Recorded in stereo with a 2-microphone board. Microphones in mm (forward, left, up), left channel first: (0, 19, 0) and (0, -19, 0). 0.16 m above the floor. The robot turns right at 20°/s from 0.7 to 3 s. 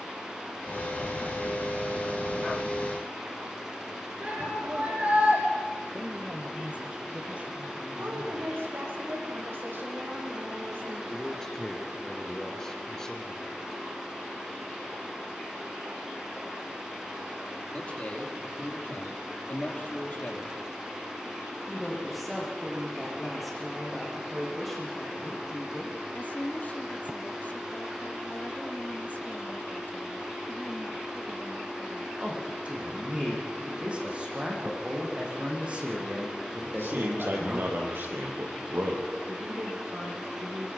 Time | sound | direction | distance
4.2 | a shout | 45° right (ahead or behind) | 6 m
5.9 | a man speaking | 35° right (ahead or behind) | 3 m
8.0 | a woman speaking | 70° right (ahead or behind) | 7 m
11.1 | a man speaking | 10° left (ahead or behind) | 3.5 m
17.7 | a man speaking | 40° left (ahead or behind) | 5.5 m
21.7 | a woman speaking | centre (ahead or behind) | 9 m
26.1 | a woman speaking | 40° left (ahead or behind) | 2.5 m
32.2 | a man speaking | 35° right (ahead or behind) | 7 m
36.6 | a man speaking | 70° right (ahead or behind) | 5.5 m
39.3 | a woman speaking | 75° right (ahead or behind) | 5 m